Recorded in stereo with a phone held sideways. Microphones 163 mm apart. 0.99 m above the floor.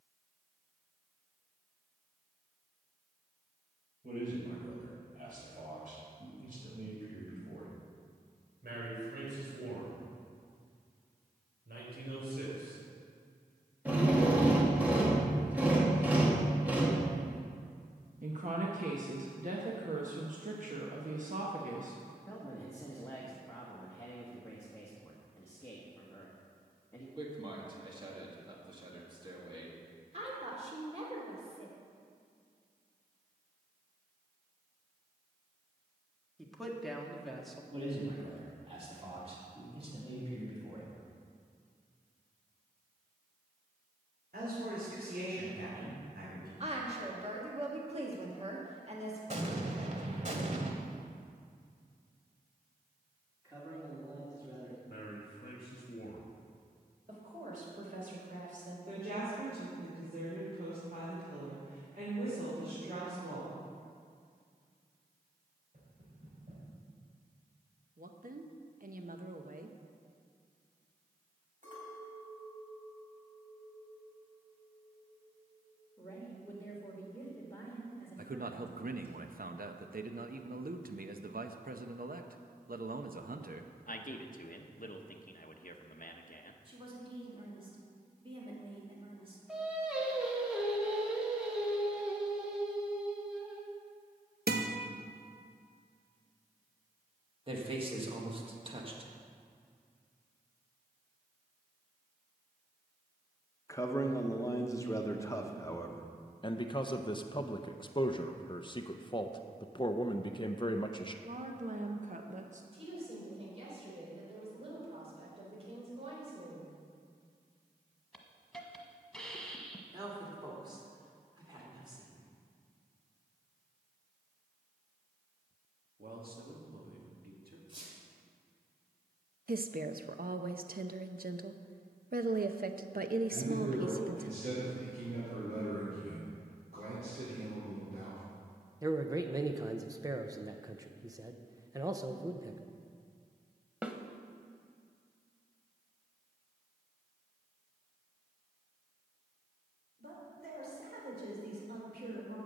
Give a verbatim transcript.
"What is it, my brother?" asked the fox, who instantly appeared before him. "Married Frances Warren, nineteen oh six. In chronic cases, death occurs from stricture of the esophagus. Feldman had sent his legs the problem when heading into the great spaceport and escaped from Earth. And he quick mind, I shouted up the shuttered stairway. I thought she never was sick. He put down the vessel. "What is it, my brother?" asked the fox, who instantly appeared before him. "As for asphyxiation, Captain, I am sure Bertie will be pleased with her, and this covering the lines is rather Married Frances Warren." "Of course, Professor Craftston." So Jasper took the deserted post by the pillar and whistled the Strauss Waltz. "What then? And your mother away?" Ray would therefore be gifted by him as a... I could not help grinning when I found out that they did not even allude to me as the vice president-elect, let alone as a hunter. I gave it to him, little thinking I would hear from a man again. She was indeed in earnest, vehemently in earnest. Their faces almost touched. Covering on the lines is rather tough, however. And because of this public exposure of her secret fault, the poor woman became very much ashamed. Lard lamb cutlets. Tito seemed to think yesterday that there was little prospect of the king's going soon. Now for the folks. I've had enough singing. Well so employed, Peter. His spirits were always tender and gentle, readily affected by any small piece of intent. Instead of picking up her letter again, glanced at him a little doubtful. There were a great many kinds of sparrows in that country, he said, and also woodpecker. But they are savages, these unpure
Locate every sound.
4.0 s a man speaking: 60° right (ahead or behind), 4 m
8.6 s a man speaking: 85° right, 3.5 m
13.8 s a drill: 10° right (ahead or behind), 2 m
18.2 s a woman speaking: 55° right (ahead or behind), 1.1 m
22.3 s a man speaking: 15° left (ahead or behind), 1.6 m
27.2 s a man speaking: 30° right (ahead or behind), 2 m
30.1 s a woman speaking: 40° right (ahead or behind), 3 m
36.4 s a woman speaking: centre (ahead or behind), 1.4 m
37.7 s a man speaking: 40° right (ahead or behind), 3 m
44.3 s a man speaking: 80° right, 3.5 m
46.6 s a woman speaking: 40° right (ahead or behind), 1.4 m
49.3 s an explosion: 45° right (ahead or behind), 1.2 m
53.4 s a man speaking: 15° right (ahead or behind), 2 m
54.9 s a man speaking: 65° left (ahead or behind), 1.4 m
57.1 s a woman speaking: 55° right (ahead or behind), 3.5 m
58.9 s a woman speaking: 65° right (ahead or behind), 3 m
65.7 s knocking: 55° right (ahead or behind), 4.5 m
68.0 s a woman speaking: 60° right (ahead or behind), 0.8 m
71.6 s a clink: 55° right (ahead or behind), 5 m
76.0 s a woman speaking: 15° left (ahead or behind), 3 m
78.2 s a man speaking: 65° right (ahead or behind), 0.6 m
83.9 s a man speaking: 60° left (ahead or behind), 0.8 m
86.7 s a woman speaking: 35° right (ahead or behind), 2.5 m
89.5 s singing: 5° right (ahead or behind), 1.6 m
94.5 s a guitar: 70° right (ahead or behind), 1.0 m
97.5 s a man speaking: 35° right (ahead or behind), 1.7 m
103.7 s a man speaking: 20° left (ahead or behind), 0.9 m
106.4 s a man speaking: 30° left (ahead or behind), 0.5 m
111.2 s a woman speaking: 50° right (ahead or behind), 0.8 m
112.7 s a woman speaking: 40° right (ahead or behind), 3.5 m
118.1 s a hiss: 5° left (ahead or behind), 1.3 m
119.9 s a woman speaking: 30° right (ahead or behind), 3 m
126.0 s a man speaking: 70° right (ahead or behind), 1.8 m
127.7 s a squeak: 30° right (ahead or behind), 3.5 m
129.5 s a woman speaking: 65° right (ahead or behind), 0.6 m
133.3 s a man speaking: 70° right (ahead or behind), 3 m
138.8 s a man speaking: 20° right (ahead or behind), 0.7 m
143.8 s a snare drum: 5° right (ahead or behind), 0.9 m
150.0 s a woman speaking: 70° right (ahead or behind), 3.5 m